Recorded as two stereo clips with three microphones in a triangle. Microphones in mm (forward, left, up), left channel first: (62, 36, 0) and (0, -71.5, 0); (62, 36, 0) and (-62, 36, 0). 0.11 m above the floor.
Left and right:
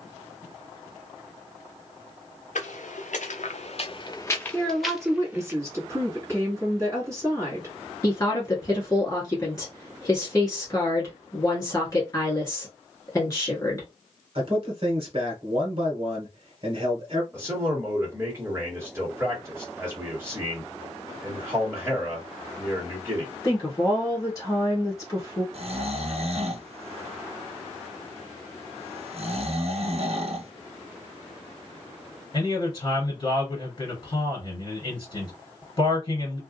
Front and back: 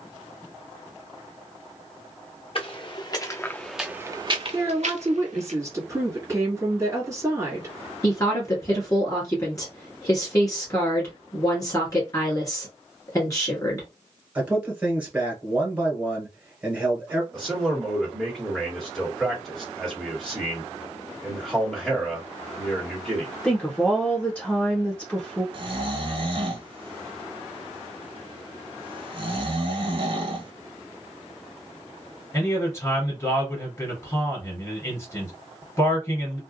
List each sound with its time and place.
2.5 s footsteps: 45° left, 0.9 m; by 5.5 s 165° left, 1.0 m
4.5 s a woman speaking: 150° right, 1.7 m
8.0 s a woman speaking: 30° left, 1.2 m
14.3 s a man speaking: 105° right, 1.5 m
17.3 s a man speaking: 80° right, 1.8 m
23.4 s a woman speaking: 65° left, 1.1 m
25.5 s snoring: 140° right, 0.7 m
32.3 s a man speaking: 45° left, 2 m